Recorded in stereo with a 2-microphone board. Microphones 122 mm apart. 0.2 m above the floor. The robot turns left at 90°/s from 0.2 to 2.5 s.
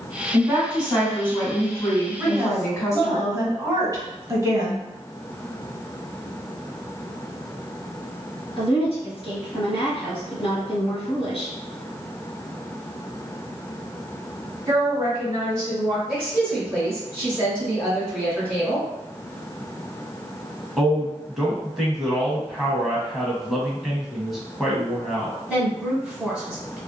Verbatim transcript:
In fact, deciphers let me free and yes, finding comfort. The love and art again. A lunatic escaped from a madhouse could not have been more foolish. Carol recognized and walked. Excuse me, please, she said to the other three at her table. Oh, don't think that all the power I had of loving anything is quite worn out. Then brute force has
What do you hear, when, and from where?
0.3 s a woman speaking: 115° right, 1.8 m; by 3.2 s 50° left, 1.8 m
2.2 s a woman speaking: 15° right (ahead or behind), 1.2 m; by 4.8 s 25° right (ahead or behind), 1.2 m
8.6 s a woman speaking: 40° left (ahead or behind), 1.8 m
14.7 s a woman speaking: 30° right (ahead or behind), 1.3 m
16.1 s a woman speaking: 10° right (ahead or behind), 1.6 m
20.8 s a man speaking: 5° right (ahead or behind), 1.0 m
25.5 s a woman speaking: centre (ahead or behind), 1.5 m